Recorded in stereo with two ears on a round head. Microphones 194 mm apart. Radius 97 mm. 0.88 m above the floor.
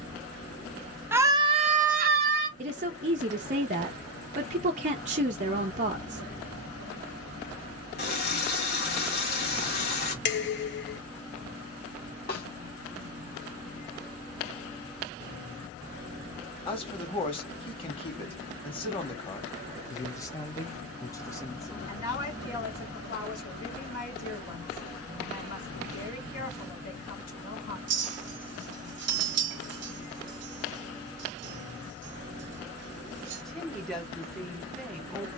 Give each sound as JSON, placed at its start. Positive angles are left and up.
{"t": 1.1, "sound": "a scream", "side_deg": -10, "distance_m": 0.7}
{"t": 2.6, "sound": "a woman speaking", "side_deg": -35, "distance_m": 0.6}
{"t": 8.0, "sound": "a running tap", "side_deg": 45, "distance_m": 1.6}
{"t": 10.2, "sound": "dishes clattering", "side_deg": 50, "distance_m": 0.7}
{"t": 12.3, "sound": "a snare drum", "side_deg": 50, "distance_m": 1.6}
{"t": 16.6, "sound": "a man speaking", "side_deg": 25, "distance_m": 1.5}
{"t": 19.9, "sound": "a man speaking", "side_deg": 15, "distance_m": 1.0}
{"t": 21.9, "sound": "a woman speaking", "side_deg": 60, "distance_m": 2.5}
{"t": 27.9, "sound": "a clink", "side_deg": -55, "distance_m": 0.8}
{"t": 33.5, "sound": "a woman speaking", "side_deg": 0, "distance_m": 1.4}